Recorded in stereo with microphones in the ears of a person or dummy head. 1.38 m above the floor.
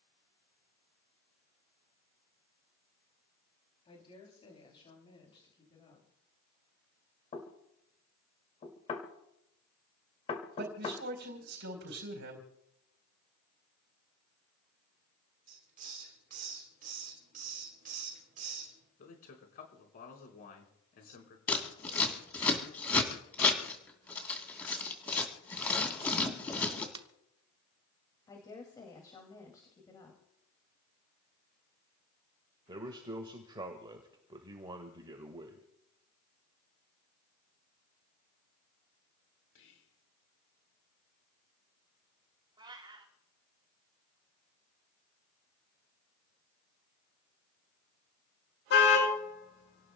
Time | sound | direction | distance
3.9 | a woman speaking | 35° left (ahead or behind) | 7.5 m
7.3 | knocking | 35° left (ahead or behind) | 2 m
10.6 | a man speaking | 70° right (ahead or behind) | 4 m
15.5 | a hiss | 45° right (ahead or behind) | 3 m
19.0 | a man speaking | 55° left (ahead or behind) | 4.5 m
21.5 | scissors | 10° left (ahead or behind) | 2.5 m
26.9 | a ringtone | 25° right (ahead or behind) | 0.9 m
28.3 | a woman speaking | 25° left (ahead or behind) | 2.5 m
32.7 | a man speaking | 25° right (ahead or behind) | 1.5 m
39.5 | whispering | 85° left | 3 m
42.6 | a cat meowing | 25° right (ahead or behind) | 2.5 m
48.7 | a car horn | 65° left (ahead or behind) | 9.5 m